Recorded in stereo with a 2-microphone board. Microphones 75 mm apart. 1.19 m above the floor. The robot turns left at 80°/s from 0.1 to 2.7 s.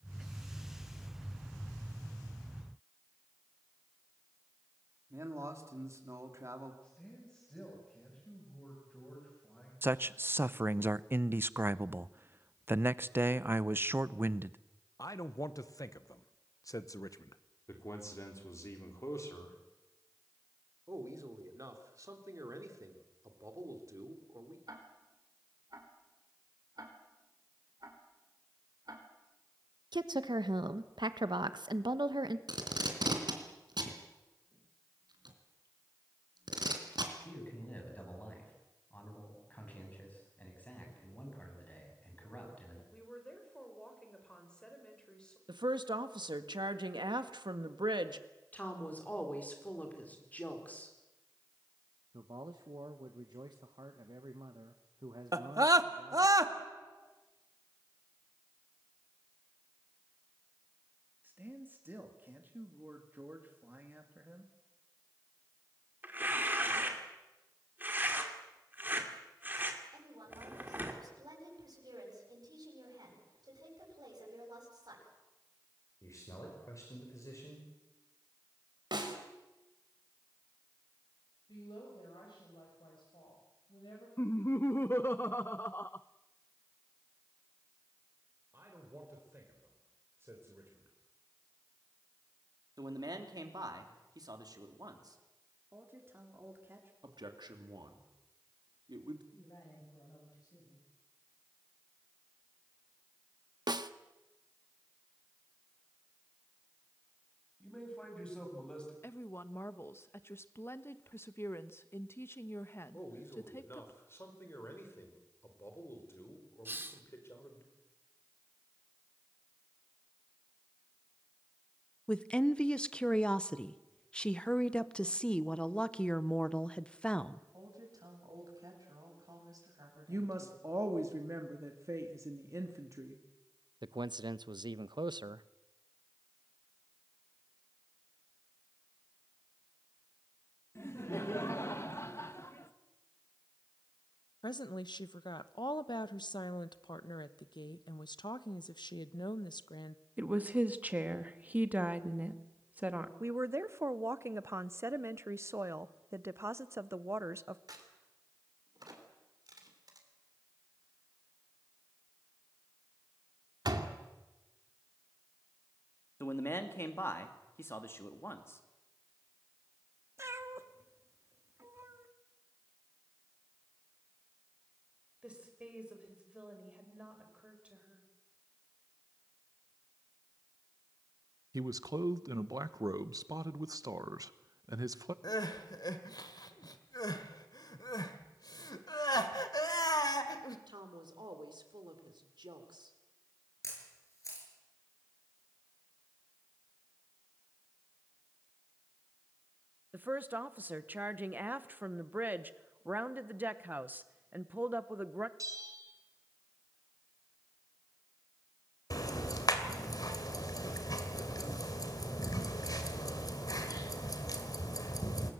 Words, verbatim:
Man lost in snow travel. Stand still, can't you? roared George, flying. Such sufferings are indescribable. The next day I was short-winded. I don't want to think of them, said Sir Richmond. The coincidence was even closer. Oh, easily enough. Something or anything. A bubble will do, or we... Kit took her home, packed her box, and bundled her in... You can live a double life. Honorable, conscientious, and exact in one part of the day, and corrupt in... We were therefore walking upon sedimentary... The first officer charging aft from the bridge. Tom was always full of his jokes. To abolish war would rejoice the heart of every mother who has known... Ah! Ah! Stand still, can't you? roared George, flying after him. Everyone likes splendid perseverance in teaching your hand to take the place of your lost sight. You smell it? questioned the physician. Below there I shall likewise fall. Whenever... I don't want to think of them, said Sir Richmond. So when the man came by, he saw the shoe at once. Hold your tongue, old catch. Objection one. It would... You ran in for a moment too soon. You may find yourself molested. Everyone marvels at your splendid perseverance in teaching your hand oh, to take enough. The... Something or anything. A bubble will do, or we can pitch out a... With envious curiosity, she hurried up to see what a luckier mortal had found. Hold your tongue, old catch, or I'll call Mister Harper. You must always remember that fate is in the infantry. The coincidence was even closer. Presently she forgot all about her silent partner at the gate and was talking as if she had known this grand... It was his chair. He died in it, said Aunt. We were therefore walking upon sedimentary soil, the deposits of the waters of... So when the man came by, he saw the shoe at once. This phase of his villainy had not occurred to her. He was clothed in a black robe spotted with stars, and his flesh... Tom was always full of his jokes. The first officer, charging aft from the bridge, rounded the deck house and pulled up with a grunt.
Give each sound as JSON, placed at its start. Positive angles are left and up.
{"t": 5.1, "sound": "a man speaking", "side_deg": -40, "distance_m": 3.5}
{"t": 6.8, "sound": "a man speaking", "side_deg": 15, "distance_m": 7.5}
{"t": 9.8, "sound": "a man speaking", "side_deg": -30, "distance_m": 0.6}
{"t": 15.0, "sound": "a man speaking", "side_deg": 50, "distance_m": 1.1}
{"t": 17.7, "sound": "a man speaking", "side_deg": 45, "distance_m": 4.0}
{"t": 20.9, "sound": "a man speaking", "side_deg": -45, "distance_m": 3.0}
{"t": 24.7, "sound": "ticking", "side_deg": -60, "distance_m": 4.0}
{"t": 29.9, "sound": "a woman speaking", "side_deg": -75, "distance_m": 1.1}
{"t": 32.5, "sound": "tape being pulled", "side_deg": -70, "distance_m": 3.0}
{"t": 37.2, "sound": "a man speaking", "side_deg": 25, "distance_m": 8.0}
{"t": 42.9, "sound": "a woman speaking", "side_deg": 15, "distance_m": 5.0}
{"t": 45.5, "sound": "a woman speaking", "side_deg": -85, "distance_m": 1.6}
{"t": 48.5, "sound": "a woman speaking", "side_deg": 20, "distance_m": 4.5}
{"t": 52.1, "sound": "a man speaking", "side_deg": -70, "distance_m": 1.4}
{"t": 55.3, "sound": "a scream", "side_deg": -50, "distance_m": 1.8}
{"t": 61.2, "sound": "a man speaking", "side_deg": -25, "distance_m": 2.5}
{"t": 66.0, "sound": "tearing paper", "side_deg": -25, "distance_m": 3.0}
{"t": 69.9, "sound": "a woman speaking", "side_deg": -60, "distance_m": 9.0}
{"t": 76.0, "sound": "a man speaking", "side_deg": 45, "distance_m": 5.5}
{"t": 78.9, "sound": "a snare drum", "side_deg": -80, "distance_m": 4.0}
{"t": 81.5, "sound": "a woman speaking", "side_deg": 85, "distance_m": 6.0}
{"t": 84.2, "sound": "laughter", "side_deg": 35, "distance_m": 0.5}
{"t": 88.5, "sound": "a man speaking", "side_deg": -30, "distance_m": 4.0}
{"t": 92.8, "sound": "a man speaking", "side_deg": -60, "distance_m": 3.0}
{"t": 95.7, "sound": "a woman speaking", "side_deg": -30, "distance_m": 3.5}
{"t": 97.0, "sound": "a man speaking", "side_deg": -75, "distance_m": 3.0}
{"t": 99.3, "sound": "a man speaking", "side_deg": 60, "distance_m": 10.0}
{"t": 103.7, "sound": "a snare drum", "side_deg": -70, "distance_m": 1.0}
{"t": 107.6, "sound": "a man speaking", "side_deg": 15, "distance_m": 7.5}
{"t": 109.0, "sound": "a woman speaking", "side_deg": 35, "distance_m": 1.2}
{"t": 112.9, "sound": "a man speaking", "side_deg": 35, "distance_m": 4.5}
{"t": 116.7, "sound": "a hiss", "side_deg": -30, "distance_m": 1.4}
{"t": 122.1, "sound": "a woman speaking", "side_deg": 15, "distance_m": 0.9}
{"t": 127.5, "sound": "a woman speaking", "side_deg": -55, "distance_m": 9.0}
{"t": 130.1, "sound": "a woman speaking", "side_deg": -40, "distance_m": 1.7}
{"t": 133.8, "sound": "a man speaking", "side_deg": -75, "distance_m": 0.7}
{"t": 140.8, "sound": "laughter", "side_deg": 35, "distance_m": 1.6}
{"t": 144.4, "sound": "a woman speaking", "side_deg": 80, "distance_m": 0.9}
{"t": 150.2, "sound": "a woman speaking", "side_deg": -20, "distance_m": 1.4}
{"t": 153.2, "sound": "a woman speaking", "side_deg": -35, "distance_m": 0.8}
{"t": 157.7, "sound": "a crack", "side_deg": -60, "distance_m": 3.5}
{"t": 163.7, "sound": "a door slam", "side_deg": -65, "distance_m": 2.5}
{"t": 166.2, "sound": "a man speaking", "side_deg": 35, "distance_m": 2.0}
{"t": 170.2, "sound": "a cat meowing", "side_deg": -40, "distance_m": 1.4}
{"t": 175.2, "sound": "a woman speaking", "side_deg": -15, "distance_m": 5.0}
{"t": 181.5, "sound": "a man speaking", "side_deg": -55, "distance_m": 1.0}
{"t": 185.2, "sound": "crying", "side_deg": 60, "distance_m": 1.8}
{"t": 190.7, "sound": "a woman speaking", "side_deg": -90, "distance_m": 3.0}
{"t": 193.6, "sound": "a camera shutter", "side_deg": 45, "distance_m": 9.0}
{"t": 199.9, "sound": "a woman speaking", "side_deg": -25, "distance_m": 1.1}
{"t": 205.4, "sound": "a bell", "side_deg": -45, "distance_m": 3.0}
{"t": 208.9, "sound": "ticking", "side_deg": 55, "distance_m": 2.5}